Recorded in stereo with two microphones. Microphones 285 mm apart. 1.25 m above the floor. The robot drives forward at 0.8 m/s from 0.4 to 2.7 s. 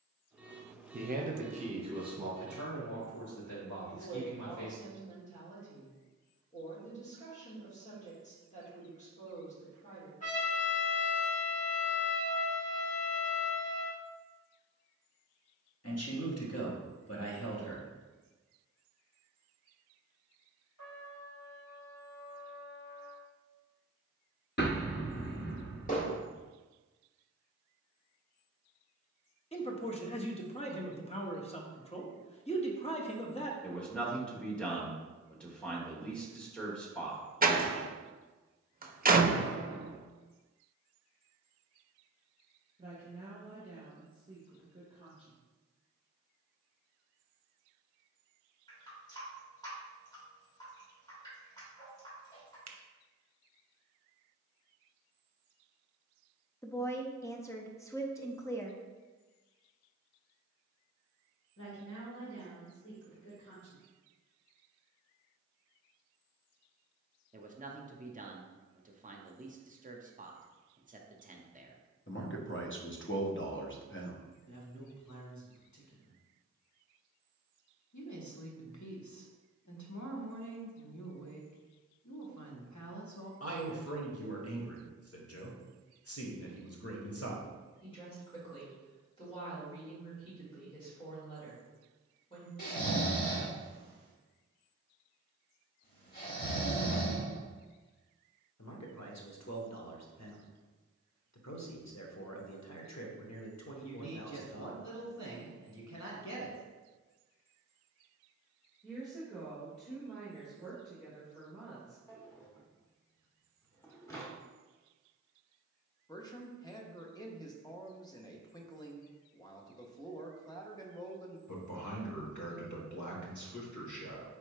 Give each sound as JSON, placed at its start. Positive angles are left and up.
{"t": 0.9, "sound": "a man speaking", "side_deg": -30, "distance_m": 0.6}
{"t": 2.4, "sound": "a man speaking", "side_deg": 75, "distance_m": 2.0}
{"t": 3.8, "sound": "a woman speaking", "side_deg": 25, "distance_m": 1.8}
{"t": 10.2, "sound": "a trumpet", "side_deg": 25, "distance_m": 2.0}
{"t": 15.8, "sound": "a man speaking", "side_deg": 55, "distance_m": 1.0}
{"t": 20.8, "sound": "a trumpet", "side_deg": 65, "distance_m": 1.5}
{"t": 24.6, "sound": "an explosion", "side_deg": 35, "distance_m": 0.7}
{"t": 25.9, "sound": "hammering", "side_deg": 25, "distance_m": 1.5}
{"t": 29.5, "sound": "a man speaking", "side_deg": 20, "distance_m": 0.7}
{"t": 33.6, "sound": "a man speaking", "side_deg": 5, "distance_m": 1.1}
{"t": 37.4, "sound": "a door slam", "side_deg": -30, "distance_m": 0.6}
{"t": 42.8, "sound": "a woman speaking", "side_deg": -15, "distance_m": 1.1}
{"t": 48.7, "sound": "a running tap", "side_deg": 15, "distance_m": 1.8}
{"t": 52.7, "sound": "a finger snap", "side_deg": -60, "distance_m": 0.6}
{"t": 56.6, "sound": "a woman speaking", "side_deg": 10, "distance_m": 0.5}
{"t": 61.6, "sound": "a woman speaking", "side_deg": 80, "distance_m": 1.4}
{"t": 67.3, "sound": "a man speaking", "side_deg": -25, "distance_m": 0.6}
{"t": 72.1, "sound": "a man speaking", "side_deg": 40, "distance_m": 0.6}
{"t": 74.5, "sound": "a man speaking", "side_deg": 75, "distance_m": 1.1}
{"t": 77.9, "sound": "a woman speaking", "side_deg": 70, "distance_m": 0.9}
{"t": 83.4, "sound": "a man speaking", "side_deg": 55, "distance_m": 0.8}
{"t": 87.8, "sound": "a woman speaking", "side_deg": 15, "distance_m": 2.0}
{"t": 92.6, "sound": "snoring", "side_deg": 30, "distance_m": 1.2}
{"t": 98.6, "sound": "a man speaking", "side_deg": 65, "distance_m": 0.8}
{"t": 103.8, "sound": "a man speaking", "side_deg": 60, "distance_m": 1.2}
{"t": 108.8, "sound": "a woman speaking", "side_deg": 0, "distance_m": 1.1}
{"t": 112.1, "sound": "a drawer", "side_deg": 10, "distance_m": 0.9}
{"t": 116.1, "sound": "a man speaking", "side_deg": 15, "distance_m": 0.6}
{"t": 121.5, "sound": "a man speaking", "side_deg": 75, "distance_m": 1.1}